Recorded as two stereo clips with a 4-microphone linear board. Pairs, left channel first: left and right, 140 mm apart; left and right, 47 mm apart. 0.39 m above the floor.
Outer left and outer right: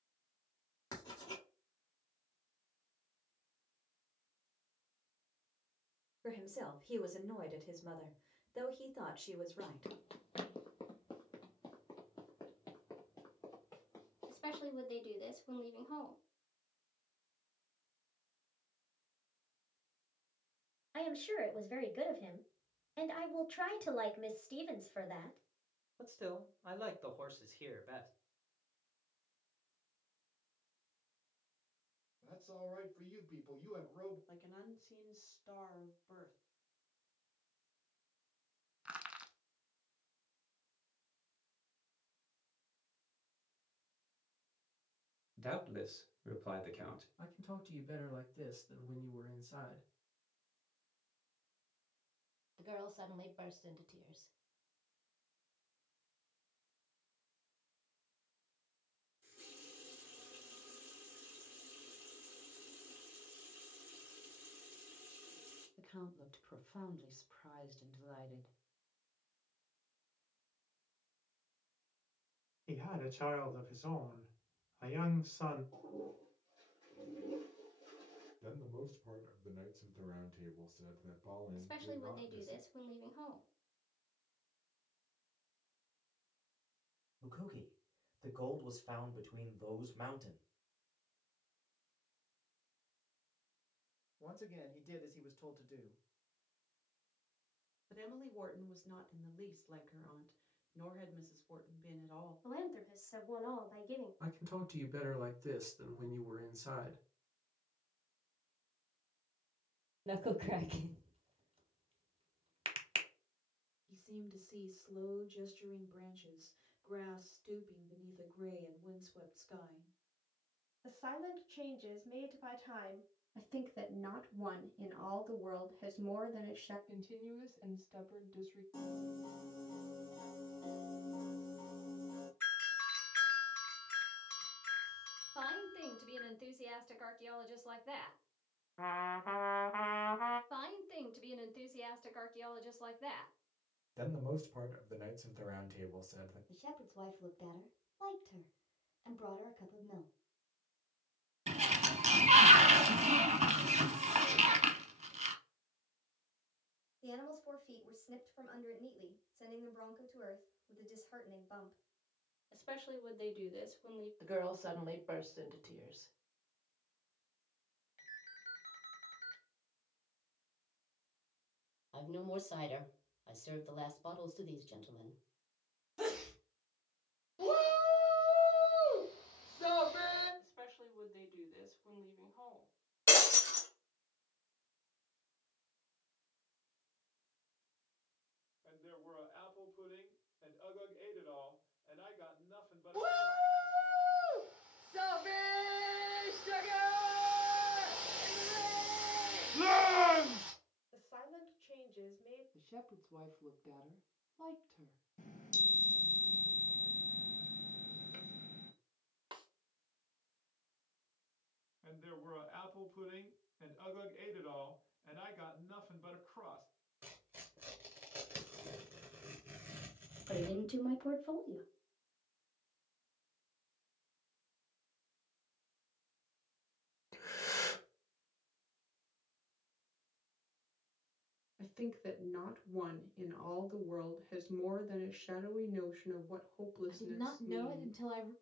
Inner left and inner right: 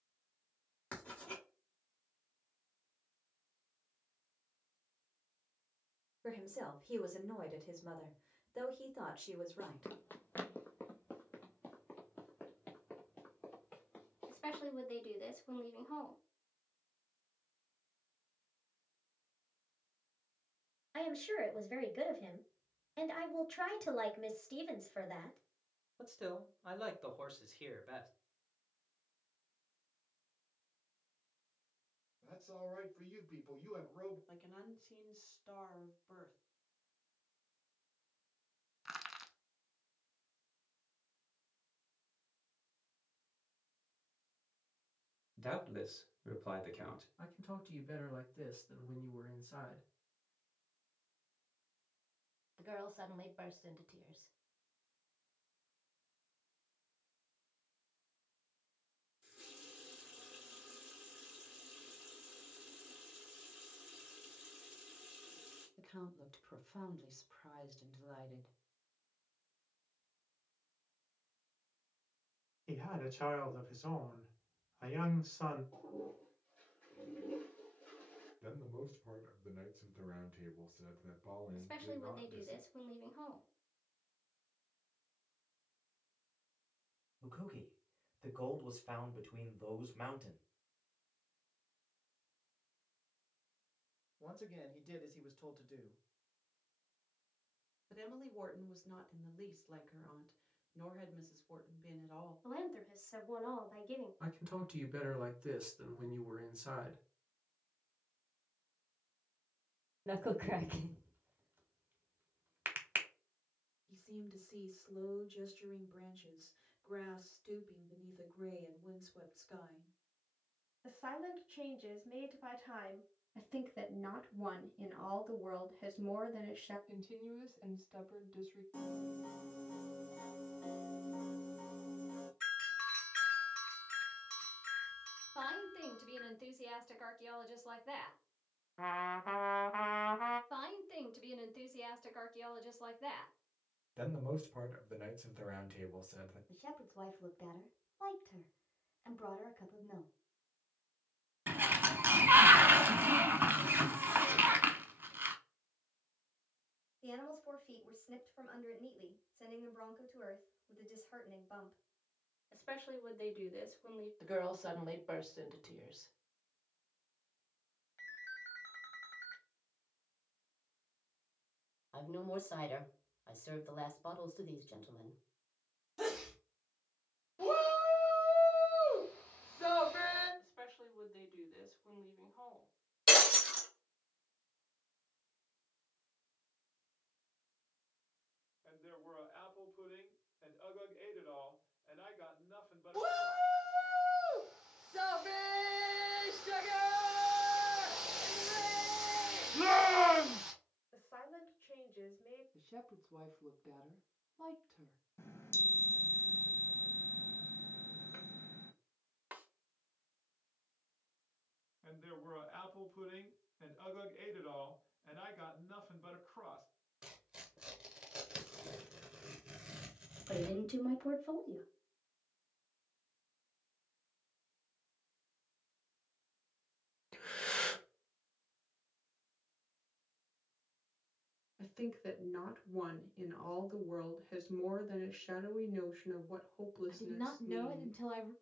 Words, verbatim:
For himself, he was annoyed at his mother, though he thought she was right. Especially would they do this when leaving home. I am sure it was very good of him, and I will try to like Miss Stevens for that. But still, I like the horses here best. That's all right for you people. You have robed like an unseen star of birth. Doubtless, replied the Count. I can talk to you better like this than when you were inside. The girl suddenly burst into tears. The Count looked profoundly surprised and delighted. He had a child of his own, a young son. Then the most part of the Knights of the Round Table said that Balin Especially would they do this when leaving home. Mukoki, the gold was found between those mountains. Once again, he did as he was told to do. But Emily Wharton was not in the least like her aunt, nor had Missus Wharton been at all. Philanthropists have won all by giving. I can talk to you better like this than when you were inside. Knuckle cracking. He seemed to see slow, gesturing branches, grass stooping beneath a gray and windswept sky. The silent changes made by time. I think that not one in all the world has more than a sharp, continuous and stubborn disregard. Fine thing to be an enthusiastic archaeologist like that. Fine thing to be an enthusiastic archaeologist like that. Then the most part of the Knights of the Round Table said that the shepherd's wife looked at her, liked her, and brought her a cup of milk. The animal's four feet were snipped from under it neatly, sending the bronco to earth with a disheartening bump. Especially would they do this when leaving. The girl suddenly bursts into tears. I've no more cider. I served the last bottles to these gentlemen. Woo! Stop it! Especially would they do this when leaving home. And there were a apple pudding, and Ugug ate it all, and I got nothing but a Woo! Selfish sugar! Land! The silent changes made. The shepherd's wife looked at her, liked her. And there were a apple pudding, and Ugug ate it all, and I got nothing but a crust. Put it into my portfolio. I think that not one in all the world has more than a shadowy notion of what hopelessness means. I did not know it until I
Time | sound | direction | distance
0.9 | writing | 30° left (ahead or behind) | 1.6 m
6.2 | a woman speaking | centre (ahead or behind) | 1.3 m
9.6 | running footsteps | 50° left (ahead or behind) | 0.5 m
14.3 | a woman speaking | 35° left (ahead or behind) | 1.7 m
20.9 | a woman speaking | 10° left (ahead or behind) | 1.5 m
26.0 | a man speaking | 15° right (ahead or behind) | 1.1 m
32.2 | a man speaking | 10° left (ahead or behind) | 1.5 m
34.3 | a woman speaking | 20° left (ahead or behind) | 1.7 m
38.9 | crushing | 10° right (ahead or behind) | 0.5 m
45.4 | a man speaking | 5° right (ahead or behind) | 2 m
47.2 | a man speaking | 40° left (ahead or behind) | 2 m
52.6 | a woman speaking | 35° right (ahead or behind) | 1.2 m
59.2 | a running tap | 15° right (ahead or behind) | 2.5 m
65.8 | a woman speaking | 10° left (ahead or behind) | 0.9 m
72.7 | a man speaking | 15° left (ahead or behind) | 1.7 m
75.7 | a toilet flushing | 30° left (ahead or behind) | 2.5 m
78.4 | a man speaking | 30° right (ahead or behind) | 1.6 m
81.5 | a woman speaking | 30° left (ahead or behind) | 1.5 m
87.2 | a man speaking | 25° right (ahead or behind) | 3 m
94.2 | a man speaking | 20° left (ahead or behind) | 1.1 m
97.9 | a woman speaking | 10° left (ahead or behind) | 1.9 m
102.4 | a woman speaking | 20° left (ahead or behind) | 2 m
104.2 | a man speaking | 20° right (ahead or behind) | 1.5 m
110.1 | a crack | 45° right (ahead or behind) | 0.9 m
113.9 | a woman speaking | 5° right (ahead or behind) | 2.5 m
120.8 | a woman speaking | 25° right (ahead or behind) | 2.5 m
123.3 | a woman speaking | 20° right (ahead or behind) | 2 m
126.9 | a woman speaking | 15° right (ahead or behind) | 3 m
128.7 | a piano | 30° left (ahead or behind) | 1.6 m
132.4 | a doorbell | 10° left (ahead or behind) | 2.5 m
135.3 | a woman speaking | 5° right (ahead or behind) | 1.8 m
138.8 | a trumpet | 15° left (ahead or behind) | 0.5 m
140.5 | a woman speaking | 5° left (ahead or behind) | 1.4 m
144.0 | a man speaking | 25° right (ahead or behind) | 1.2 m
146.5 | a woman speaking | 45° left (ahead or behind) | 1.9 m
151.5 | a sliding door | 55° right (ahead or behind) | 0.5 m
157.0 | a woman speaking | 25° left (ahead or behind) | 3 m
162.5 | a woman speaking | 35° left (ahead or behind) | 1.9 m
164.2 | a woman speaking | 15° right (ahead or behind) | 1.5 m
168.0 | a ringtone | 70° left (ahead or behind) | 1.2 m
171.9 | a woman speaking | 50° left (ahead or behind) | 1.3 m
176.0 | a sneeze | 5° right (ahead or behind) | 1.1 m
177.4 | a shout | 35° left (ahead or behind) | 1.3 m
180.4 | a woman speaking | 20° left (ahead or behind) | 2.5 m
183.1 | breaking glass | 15° left (ahead or behind) | 2.0 m
188.6 | a man speaking | 25° left (ahead or behind) | 3 m
192.9 | a shout | 10° right (ahead or behind) | 1.0 m
199.5 | a shout | 5° right (ahead or behind) | 0.9 m
200.9 | a woman speaking | 50° left (ahead or behind) | 1.3 m
202.5 | a woman speaking | 5° left (ahead or behind) | 2.5 m
205.2 | a chime | 65° left (ahead or behind) | 0.7 m
209.3 | a snare drum | 35° right (ahead or behind) | 0.5 m
211.8 | a man speaking | 5° left (ahead or behind) | 2.5 m
217.0 | tearing paper | 15° right (ahead or behind) | 1.0 m
220.3 | a woman speaking | 5° left (ahead or behind) | 2.0 m
227.1 | breathing | 20° left (ahead or behind) | 0.6 m
231.6 | a woman speaking | 5° right (ahead or behind) | 1.8 m
236.9 | a woman speaking | 25° left (ahead or behind) | 1.1 m